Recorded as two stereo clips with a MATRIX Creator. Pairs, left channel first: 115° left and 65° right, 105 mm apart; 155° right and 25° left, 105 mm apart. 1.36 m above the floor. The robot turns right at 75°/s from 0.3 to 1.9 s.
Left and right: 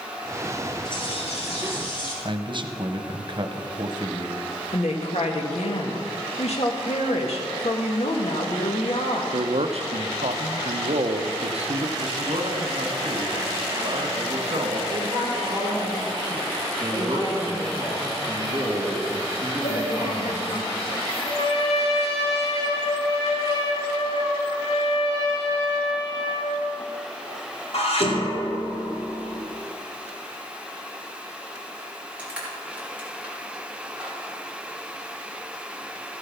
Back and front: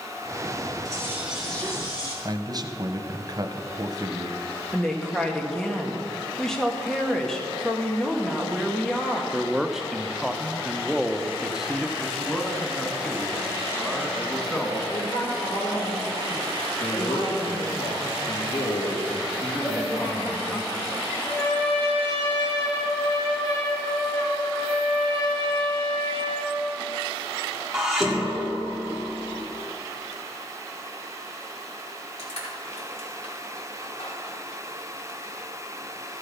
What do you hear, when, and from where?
0.8 s a bird: 70° left, 3 m; by 2.1 s 150° left, 3 m
2.2 s a man speaking: 25° right, 0.9 m
4.7 s a woman speaking: 120° left, 1.7 m
9.3 s a man speaking: 65° right, 0.7 m
12.0 s a man speaking: 80° right, 1.8 m
14.9 s a woman speaking: 115° right, 3.5 m
16.8 s a man speaking: 135° right, 3.5 m
19.6 s a woman speaking: 130° left, 2.5 m
21.2 s a trumpet: 140° left, 3.5 m
27.7 s dishes clattering: 105° left, 1.9 m
32.2 s crushing: 145° right, 3 m